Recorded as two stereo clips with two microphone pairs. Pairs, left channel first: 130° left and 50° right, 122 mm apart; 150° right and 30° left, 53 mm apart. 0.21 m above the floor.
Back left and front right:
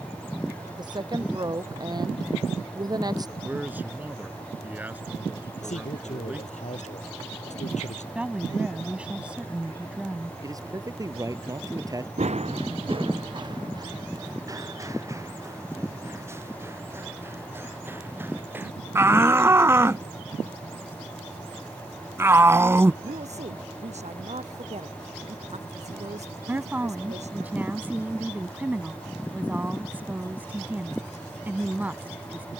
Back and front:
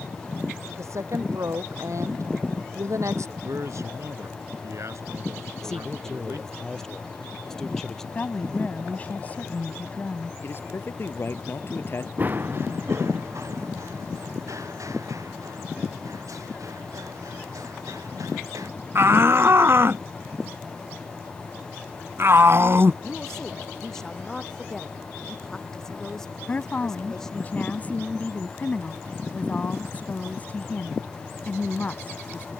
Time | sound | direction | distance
0.8 | a woman speaking | straight ahead | ?
3.4 | a man speaking | 25° left | ?
5.6 | a man speaking | 130° left | ?
8.2 | a woman speaking | 120° right | ?
10.4 | a man speaking | 110° right | ?
12.2 | running footsteps | 30° right | ?
18.9 | a shout | 15° left | ?
23.0 | a woman speaking | 70° right | ?
26.5 | a woman speaking | 115° right | ?